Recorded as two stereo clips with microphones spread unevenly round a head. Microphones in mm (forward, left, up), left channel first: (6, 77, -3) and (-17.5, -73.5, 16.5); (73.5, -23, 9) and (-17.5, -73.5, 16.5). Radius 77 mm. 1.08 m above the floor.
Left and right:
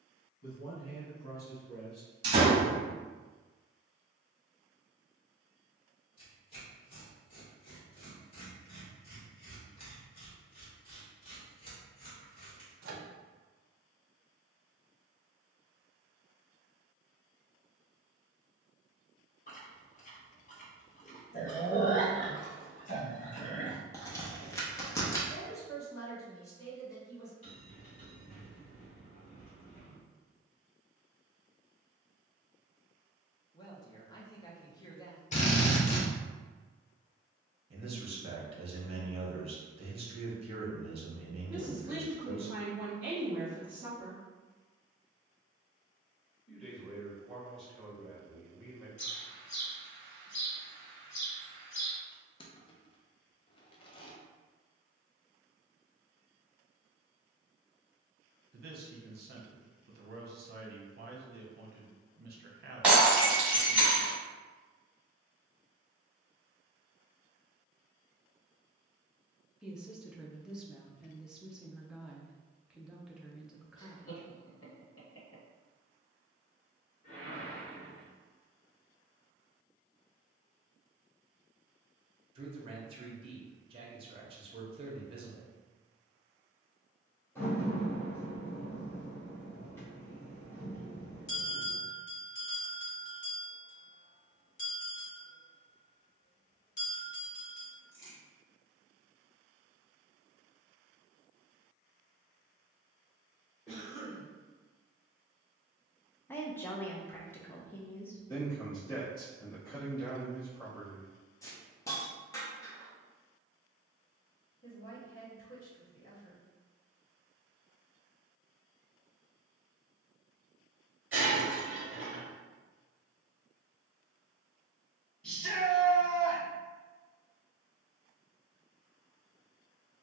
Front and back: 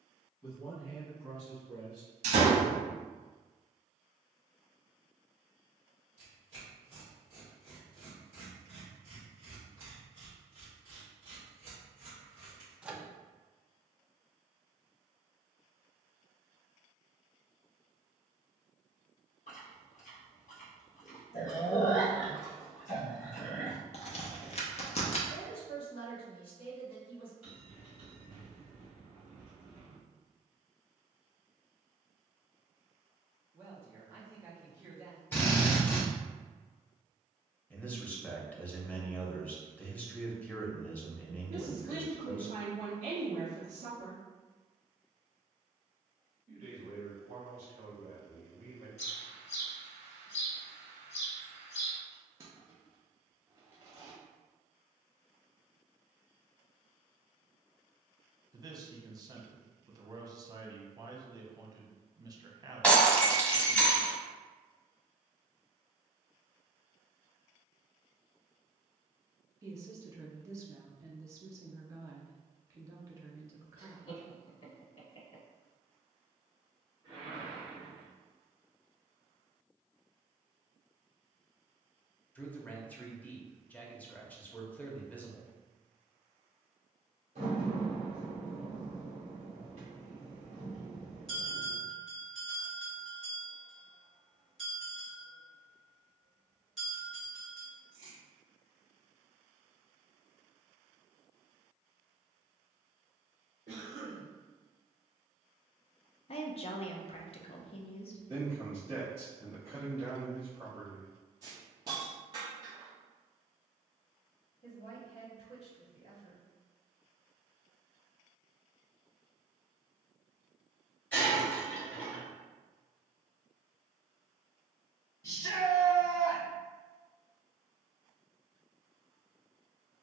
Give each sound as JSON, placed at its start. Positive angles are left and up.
{"t": 0.4, "sound": "a man speaking", "azimuth_deg": 95, "distance_m": 1.3}
{"t": 2.2, "sound": "a door slam", "azimuth_deg": -160, "distance_m": 1.0}
{"t": 6.2, "sound": "tearing paper", "azimuth_deg": 140, "distance_m": 1.6}
{"t": 12.8, "sound": "a microwave", "azimuth_deg": -70, "distance_m": 0.6}
{"t": 19.5, "sound": "chewing", "azimuth_deg": 35, "distance_m": 0.7}
{"t": 23.9, "sound": "a crack", "azimuth_deg": 5, "distance_m": 0.7}
{"t": 25.3, "sound": "a woman speaking", "azimuth_deg": 20, "distance_m": 1.3}
{"t": 27.4, "sound": "a bell", "azimuth_deg": 135, "distance_m": 2.0}
{"t": 33.5, "sound": "a man speaking", "azimuth_deg": 135, "distance_m": 0.7}
{"t": 35.3, "sound": "a drill", "azimuth_deg": 95, "distance_m": 0.7}
{"t": 37.7, "sound": "a man speaking", "azimuth_deg": -45, "distance_m": 1.0}
{"t": 41.5, "sound": "a woman speaking", "azimuth_deg": 180, "distance_m": 1.7}
{"t": 46.5, "sound": "a man speaking", "azimuth_deg": 170, "distance_m": 1.4}
{"t": 49.0, "sound": "a bird", "azimuth_deg": 30, "distance_m": 1.6}
{"t": 52.1, "sound": "crushing", "azimuth_deg": 135, "distance_m": 0.5}
{"t": 58.5, "sound": "a man speaking", "azimuth_deg": -100, "distance_m": 0.8}
{"t": 62.8, "sound": "breaking glass", "azimuth_deg": -45, "distance_m": 1.0}
{"t": 69.6, "sound": "a woman speaking", "azimuth_deg": 170, "distance_m": 0.6}
{"t": 73.8, "sound": "laughter", "azimuth_deg": 25, "distance_m": 1.6}
{"t": 77.0, "sound": "a whoosh", "azimuth_deg": 125, "distance_m": 1.4}
{"t": 82.3, "sound": "a man speaking", "azimuth_deg": -40, "distance_m": 0.9}
{"t": 87.3, "sound": "a door slam", "azimuth_deg": 160, "distance_m": 1.2}
{"t": 91.3, "sound": "a bell", "azimuth_deg": 115, "distance_m": 1.4}
{"t": 97.9, "sound": "a crack", "azimuth_deg": 145, "distance_m": 1.9}
{"t": 103.7, "sound": "a cough", "azimuth_deg": 165, "distance_m": 1.5}
{"t": 106.3, "sound": "a woman speaking", "azimuth_deg": 5, "distance_m": 0.6}
{"t": 108.3, "sound": "a man speaking", "azimuth_deg": 140, "distance_m": 1.3}
{"t": 111.4, "sound": "a hiss", "azimuth_deg": 145, "distance_m": 0.8}
{"t": 114.6, "sound": "a woman speaking", "azimuth_deg": 45, "distance_m": 1.3}
{"t": 121.1, "sound": "breaking glass", "azimuth_deg": -40, "distance_m": 1.2}
{"t": 125.2, "sound": "a shout", "azimuth_deg": 15, "distance_m": 0.8}